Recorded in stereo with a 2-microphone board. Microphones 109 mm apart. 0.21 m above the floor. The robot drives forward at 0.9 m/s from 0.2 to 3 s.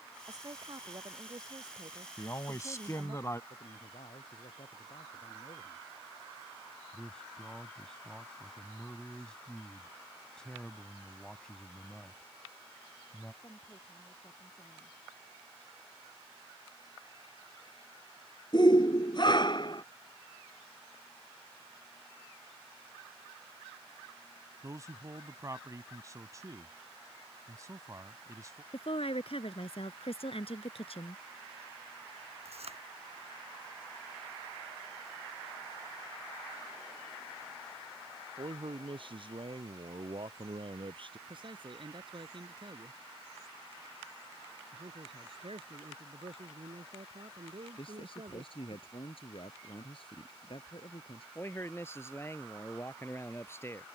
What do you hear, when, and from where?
0.3 s a woman speaking: 40° right (ahead or behind); by 3.2 s 45° right (ahead or behind)
2.2 s a man speaking: 35° left (ahead or behind); by 3.4 s 25° left (ahead or behind)
3.5 s a man speaking: 75° left (ahead or behind)
6.9 s a man speaking: 10° left (ahead or behind)
13.4 s a woman speaking: 35° left (ahead or behind)
18.5 s a shout: 45° left (ahead or behind)
24.6 s a man speaking: 30° right (ahead or behind)
28.7 s a woman speaking: 65° left (ahead or behind)
32.5 s chewing: 75° right (ahead or behind)
38.4 s a man speaking: 55° right (ahead or behind)
41.3 s a man speaking: 55° right (ahead or behind)
44.7 s a man speaking: 60° right (ahead or behind)
47.8 s a man speaking: 60° left (ahead or behind)
51.4 s a man speaking: 25° left (ahead or behind)